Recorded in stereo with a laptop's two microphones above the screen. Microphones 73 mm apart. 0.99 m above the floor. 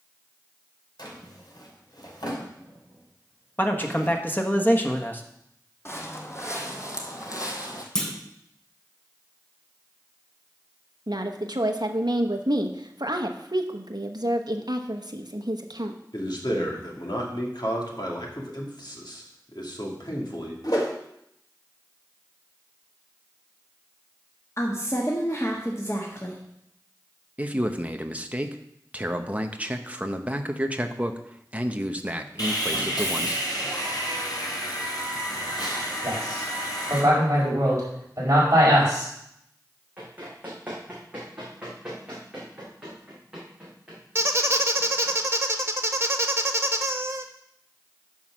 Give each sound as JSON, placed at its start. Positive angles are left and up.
{"t": 1.0, "sound": "a drawer", "side_deg": 70, "distance_m": 2.5}
{"t": 3.6, "sound": "a man speaking", "side_deg": 25, "distance_m": 1.4}
{"t": 5.8, "sound": "footsteps", "side_deg": 35, "distance_m": 2.5}
{"t": 8.0, "sound": "a clunk", "side_deg": 10, "distance_m": 1.2}
{"t": 11.1, "sound": "a woman speaking", "side_deg": -70, "distance_m": 1.0}
{"t": 16.1, "sound": "a man speaking", "side_deg": 80, "distance_m": 2.0}
{"t": 20.6, "sound": "a whoosh", "side_deg": 60, "distance_m": 1.7}
{"t": 24.6, "sound": "a woman speaking", "side_deg": 40, "distance_m": 1.7}
{"t": 27.4, "sound": "a man speaking", "side_deg": -20, "distance_m": 0.6}
{"t": 32.4, "sound": "sawing", "side_deg": 70, "distance_m": 2.5}
{"t": 36.0, "sound": "a man speaking", "side_deg": -45, "distance_m": 5.0}
{"t": 40.0, "sound": "running footsteps", "side_deg": -20, "distance_m": 3.5}
{"t": 44.1, "sound": "a squeak", "side_deg": -40, "distance_m": 0.8}